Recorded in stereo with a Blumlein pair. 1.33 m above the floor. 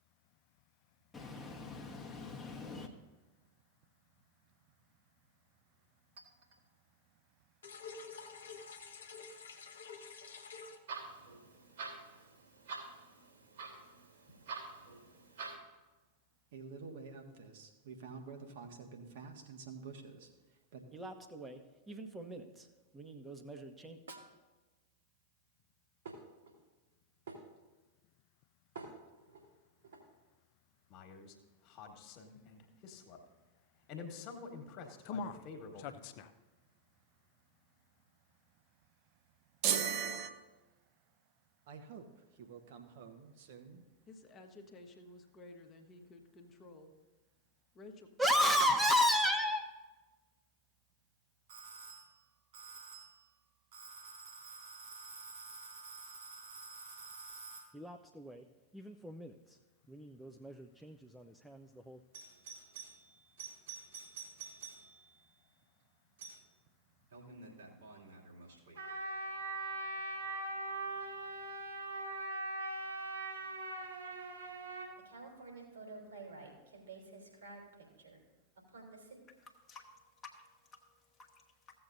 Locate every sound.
1.1 s a bird: 10° left, 1.2 m
6.2 s a clink: 55° right, 2 m
7.6 s dripping: 65° left, 1.1 m
10.9 s ticking: 65° right, 3 m
16.5 s a man speaking: 55° right, 1.5 m
20.9 s a man speaking: 10° right, 1.1 m
24.1 s a snare drum: 70° right, 1.0 m
26.1 s dishes clattering: 65° right, 3 m
30.9 s a man speaking: 35° left, 1.6 m
35.0 s a man speaking: 45° left, 0.8 m
39.6 s a chime: 40° right, 0.7 m
41.7 s a man speaking: 55° right, 1.2 m
44.1 s a woman speaking: 25° left, 1.1 m
48.2 s a scream: 5° right, 1.2 m
51.5 s a doorbell: 55° right, 3 m
57.7 s a man speaking: 5° right, 0.6 m
62.1 s a doorbell: 65° right, 2.5 m
67.1 s a man speaking: 65° right, 2.5 m
68.8 s a trumpet: 70° right, 3.5 m
75.0 s a woman speaking: 70° right, 3.5 m
79.3 s a running tap: 25° left, 1.2 m